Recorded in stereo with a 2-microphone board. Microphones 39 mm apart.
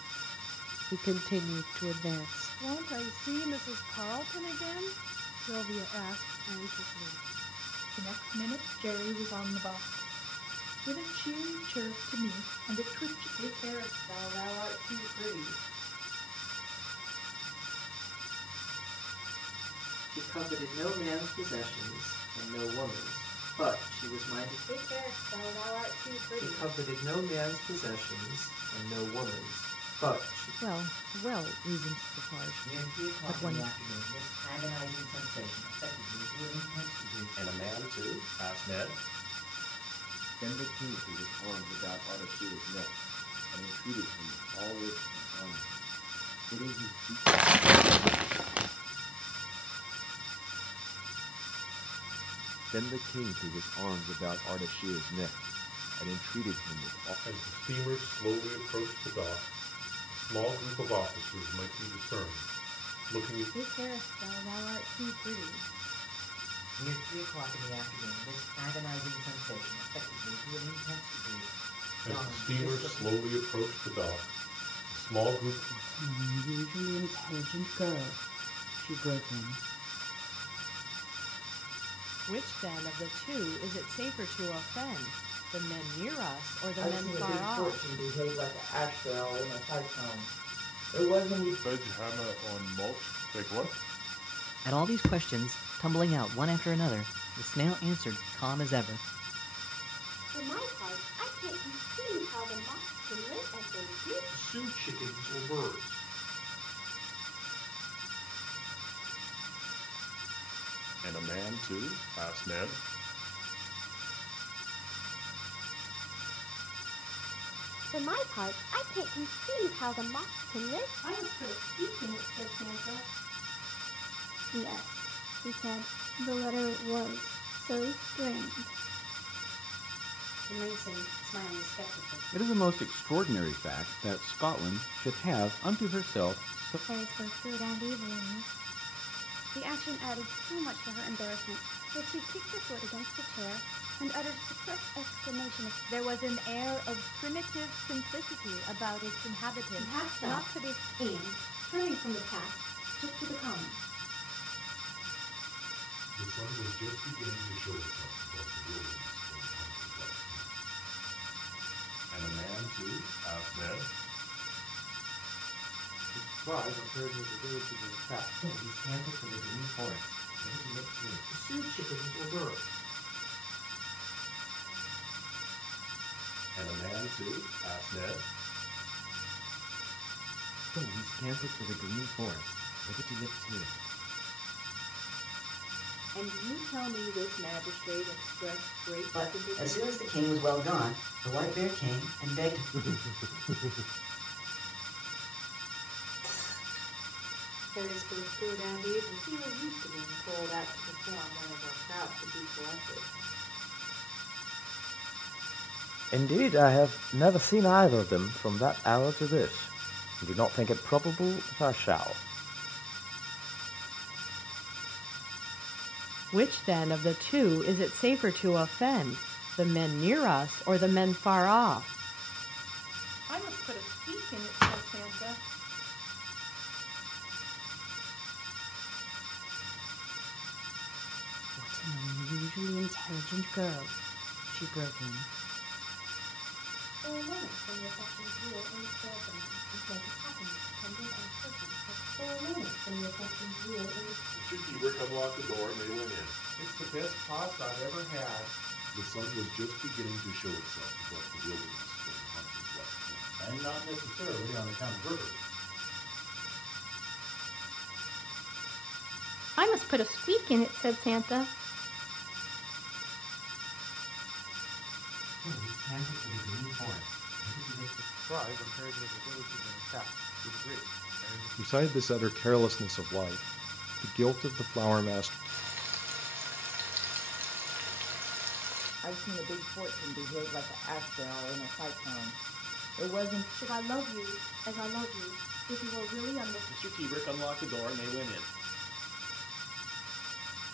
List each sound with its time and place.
0.9 s a woman speaking: 5° left (ahead or behind), 0.6 m
2.6 s a woman speaking: 70° left (ahead or behind), 0.7 m
8.0 s a woman speaking: 25° right (ahead or behind), 2.0 m
13.4 s a woman speaking: 45° left (ahead or behind), 6 m
20.1 s a man speaking: 35° left (ahead or behind), 7.5 m
24.7 s a woman speaking: 80° left, 3.5 m
26.4 s a man speaking: 80° left, 3.5 m
30.6 s a woman speaking: 5° left (ahead or behind), 0.6 m
32.6 s a man speaking: 5° left (ahead or behind), 4.5 m
37.4 s a man speaking: 15° left (ahead or behind), 4.5 m
40.4 s a man speaking: 50° left (ahead or behind), 1.9 m
47.3 s tearing paper: 30° right (ahead or behind), 0.9 m
52.7 s a man speaking: 40° right (ahead or behind), 0.6 m
57.2 s a man speaking: 55° left (ahead or behind), 3.5 m
63.5 s a woman speaking: 30° right (ahead or behind), 1.2 m
66.8 s a man speaking: 75° left (ahead or behind), 5.5 m
72.0 s a man speaking: 5° left (ahead or behind), 6 m
75.7 s a woman speaking: 30° right (ahead or behind), 1.4 m
82.3 s a woman speaking: 5° left (ahead or behind), 0.9 m
86.8 s a woman speaking: 80° left, 4 m
91.7 s hammering: 5° right (ahead or behind), 1.2 m
94.7 s a man speaking: 25° left (ahead or behind), 0.5 m
100.3 s a woman speaking: 10° right (ahead or behind), 3 m
104.3 s a man speaking: 35° left (ahead or behind), 4 m
111.0 s a man speaking: 20° left (ahead or behind), 1.5 m
117.9 s a woman speaking: 45° left (ahead or behind), 0.6 m
121.0 s a woman speaking: 80° left, 5.5 m
124.5 s a woman speaking: 65° right (ahead or behind), 1.0 m
130.5 s a woman speaking: 85° left, 5 m
132.3 s a man speaking: 35° left (ahead or behind), 0.8 m
136.9 s a woman speaking: 50° right (ahead or behind), 1.1 m
139.6 s a woman speaking: 25° right (ahead or behind), 0.9 m
145.9 s a woman speaking: 30° left (ahead or behind), 0.8 m
149.8 s a woman speaking: 50° left (ahead or behind), 2.5 m
156.2 s a man speaking: 20° left (ahead or behind), 8 m
162.1 s a man speaking: 60° left (ahead or behind), 7 m
166.2 s a man speaking: 60° left (ahead or behind), 2 m
168.4 s a man speaking: 30° left (ahead or behind), 7.5 m
171.3 s a man speaking: 55° left (ahead or behind), 3.5 m
176.6 s a man speaking: 85° left, 5.5 m
180.7 s a man speaking: 30° right (ahead or behind), 1.4 m
186.2 s a woman speaking: 15° left (ahead or behind), 3 m
189.1 s a man speaking: 5° left (ahead or behind), 6.5 m
192.7 s laughter: 55° right (ahead or behind), 0.7 m
196.2 s breaking glass: 85° left, 6 m
197.8 s a woman speaking: centre (ahead or behind), 4.5 m
199.3 s a woman speaking: 45° right (ahead or behind), 4 m
206.1 s a man speaking: 60° left (ahead or behind), 0.6 m
216.3 s a woman speaking: 40° right (ahead or behind), 0.5 m
223.3 s a woman speaking: 50° right (ahead or behind), 2.5 m
224.6 s a thud: centre (ahead or behind), 0.8 m
231.6 s a woman speaking: 10° left (ahead or behind), 0.9 m
237.0 s a woman speaking: 65° left (ahead or behind), 4.5 m
242.2 s a woman speaking: 45° left (ahead or behind), 4.5 m
244.3 s a man speaking: 80° left, 7.5 m
246.6 s a man speaking: 20° right (ahead or behind), 4 m
248.9 s a man speaking: 10° right (ahead or behind), 3 m
253.4 s a man speaking: 35° right (ahead or behind), 5 m
259.6 s a woman speaking: 35° right (ahead or behind), 0.7 m
265.4 s a man speaking: 40° left (ahead or behind), 8 m
268.0 s a man speaking: 70° right (ahead or behind), 1.5 m
271.6 s a man speaking: 5° left (ahead or behind), 0.7 m
275.4 s frying: 65° right (ahead or behind), 1.5 m
279.0 s a woman speaking: 25° left (ahead or behind), 1.4 m
283.5 s a woman speaking: 30° right (ahead or behind), 2.5 m
286.7 s a man speaking: 30° right (ahead or behind), 2 m